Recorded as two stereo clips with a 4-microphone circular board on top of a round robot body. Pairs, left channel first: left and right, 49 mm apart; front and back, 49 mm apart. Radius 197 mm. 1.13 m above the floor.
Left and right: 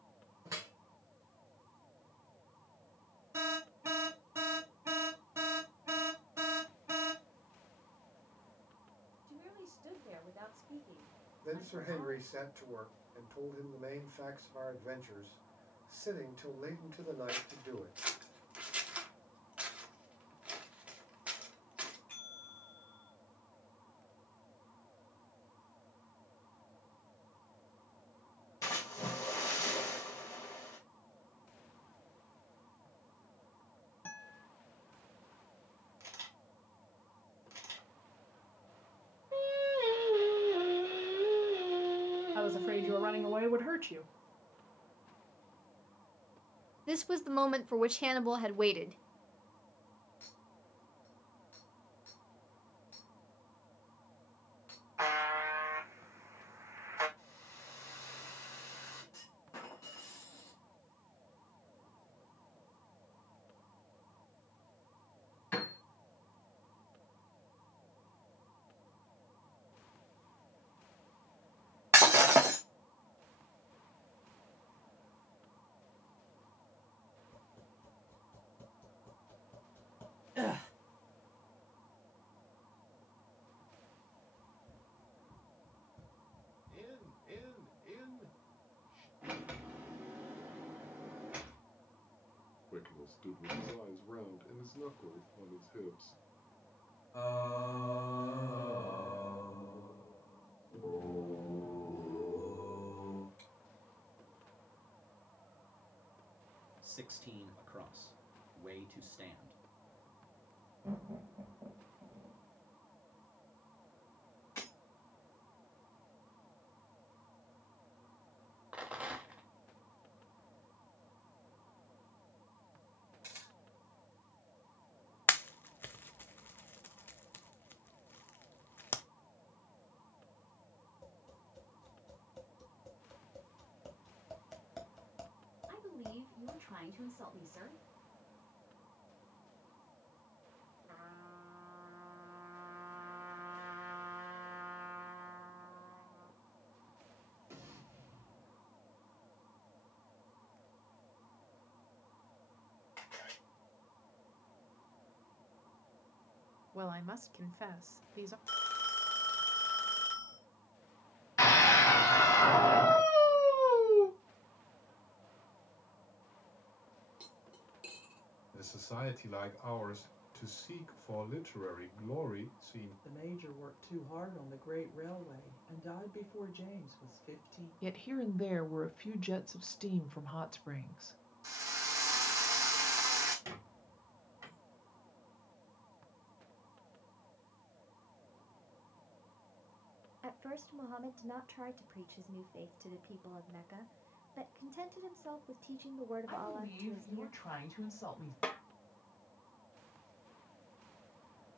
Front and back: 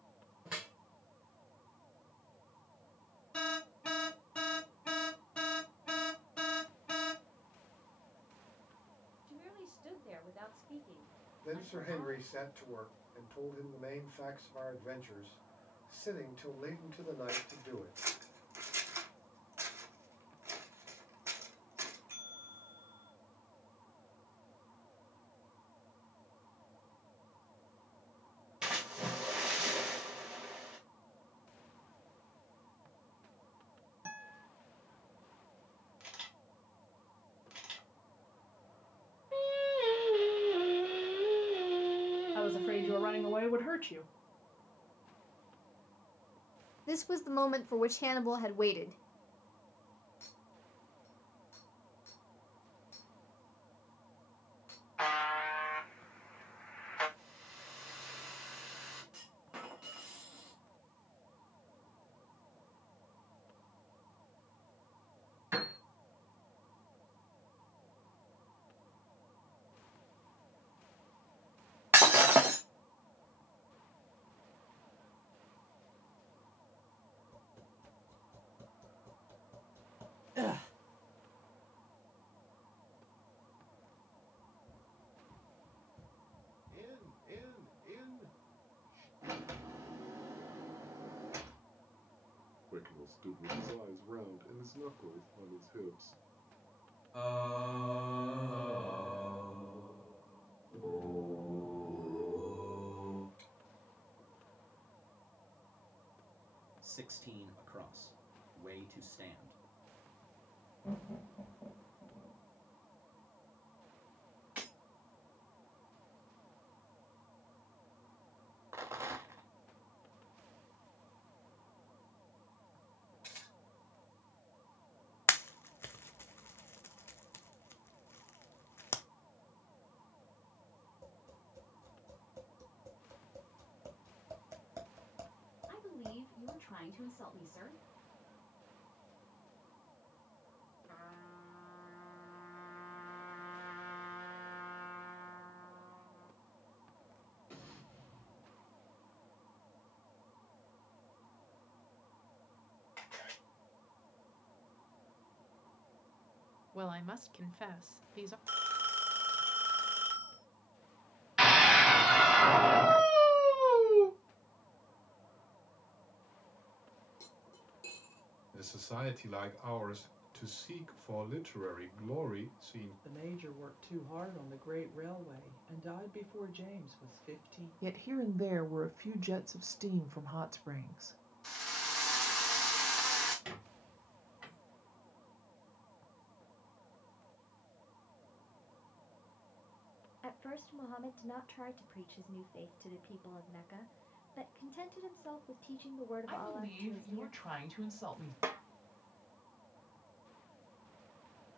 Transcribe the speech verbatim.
She merely stood there without speaking. Then Sir Henry sat to work and told him the main facts of our adventures, sitting till late into the night to do it. I was afraid your running away would hurt you. This was the moment for which Hannibal had waited. Ugh. In, in, in. Quickenham stood with his eyes round and his knuckles on his hips. Uh... Oh. Sixteen across. Way to stand. I believe you are trying to insult me, sir. Well, I must confess, these are... In a society like ours, to seek for literary glory seemed... The Major worked too hard on the great railway and died before James was fifteen. Yet here and there were a few jets of steam from hot springs. At first, Muhammad did not try to preach his new faith to the people of Mecca, but contented himself with teaching the word of I Allah to his you are trying to insult me.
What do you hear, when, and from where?
0.5 s dripping: 105° right, 1.2 m
3.3 s an alarm: 70° right, 1.9 m
9.3 s a woman speaking: 110° right, 1.5 m
11.4 s a man speaking: 60° right, 2.5 m
17.3 s scissors: 155° right, 1.2 m
22.1 s a bell: 145° left, 1.5 m
28.6 s a splash: 105° left, 1.9 m
34.0 s a guitar: 140° left, 1.0 m
36.0 s a camera shutter: 105° right, 1.8 m
39.3 s singing: 100° right, 1.4 m
42.4 s a woman speaking: 55° right, 1.2 m
46.9 s a woman speaking: 20° right, 0.5 m
50.2 s a clink: 40° left, 0.9 m
55.0 s a buzzer: 70° right, 1.3 m
57.2 s a hair dryer: 95° left, 2.5 m
59.1 s a clunk: 105° left, 1.0 m
65.5 s a piano: 150° left, 2.0 m
71.9 s breaking glass: 130° right, 0.7 m
77.3 s tapping: 145° left, 2 m
80.3 s a gasp: 150° right, 0.5 m
84.4 s running footsteps: 55° right, 2.5 m; by 87.5 s 115° right, 1.2 m
86.7 s a man speaking: 165° right, 1.1 m
89.2 s a sliding door: 155° right, 0.9 m
92.7 s a man speaking: 150° left, 1.4 m
97.1 s singing: 80° left, 1.0 m
103.4 s chewing: 50° left, 0.8 m
106.8 s a man speaking: 145° right, 1.1 m
110.8 s laughter: 50° right, 2.0 m
114.6 s breaking glass: 120° left, 1.8 m
118.7 s a rattle: 155° right, 1.0 m
123.2 s a camera shutter: 60° right, 1.5 m
125.3 s a pop: 40° left, 0.6 m
131.0 s tapping: 175° left, 1.4 m
135.7 s a woman speaking: 55° right, 2.0 m
140.9 s a trumpet: 60° right, 2.5 m
147.5 s an explosion: 60° right, 1.7 m
153.0 s a camera shutter: 50° left, 0.9 m
156.7 s a woman speaking: 110° right, 0.6 m
158.5 s a phone ringing: 135° left, 0.6 m
161.4 s a scream: 100° left, 2.0 m
167.2 s cutlery clinking: 25° right, 0.5 m
168.5 s a man speaking: 105° left, 2 m
173.0 s a woman speaking: 125° left, 2.5 m
177.8 s a woman speaking: 160° left, 0.6 m
181.4 s a drill: 80° right, 0.9 m
183.4 s a squeak: 110° right, 2.5 m
190.2 s a woman speaking: 55° right, 1.0 m
196.3 s a woman speaking: 95° left, 2.5 m
198.4 s a snare drum: 150° left, 0.9 m